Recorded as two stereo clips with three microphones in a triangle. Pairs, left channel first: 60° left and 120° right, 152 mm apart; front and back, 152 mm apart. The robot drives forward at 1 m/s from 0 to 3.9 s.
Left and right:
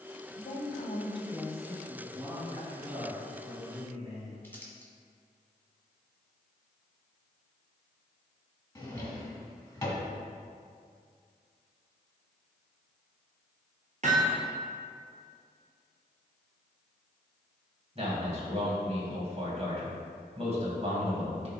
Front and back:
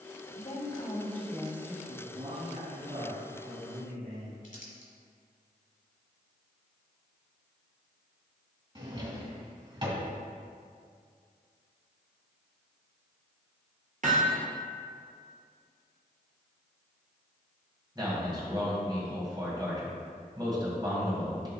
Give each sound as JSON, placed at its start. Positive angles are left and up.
{"t": 0.4, "sound": "a woman speaking", "azimuth_deg": 30, "distance_m": 1.4}
{"t": 1.9, "sound": "a man speaking", "azimuth_deg": 165, "distance_m": 2.5}
{"t": 4.4, "sound": "crumpling", "azimuth_deg": -15, "distance_m": 1.5}
{"t": 8.8, "sound": "a drawer", "azimuth_deg": 130, "distance_m": 1.5}
{"t": 14.0, "sound": "hammering", "azimuth_deg": -155, "distance_m": 1.6}
{"t": 17.9, "sound": "a man speaking", "azimuth_deg": -130, "distance_m": 2.0}